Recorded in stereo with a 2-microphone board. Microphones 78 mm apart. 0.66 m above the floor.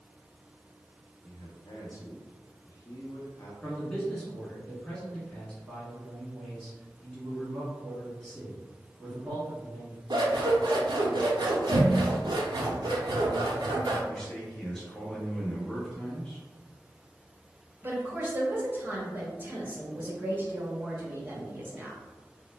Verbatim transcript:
And so he would have from the business quarter, they presently passed by the running ways into a remote quarter of the city, where the bulk of the men. You say he is calling you a number of times? But of course, there was a time when Tennyson was a great deal more to me than he is now.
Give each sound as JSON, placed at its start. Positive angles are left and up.
{"t": 1.2, "sound": "a man speaking", "side_deg": 45, "distance_m": 0.6}
{"t": 3.6, "sound": "a man speaking", "side_deg": 10, "distance_m": 1.4}
{"t": 10.1, "sound": "scissors", "side_deg": -85, "distance_m": 0.6}
{"t": 14.1, "sound": "a man speaking", "side_deg": 10, "distance_m": 0.7}
{"t": 17.8, "sound": "a woman speaking", "side_deg": -25, "distance_m": 0.7}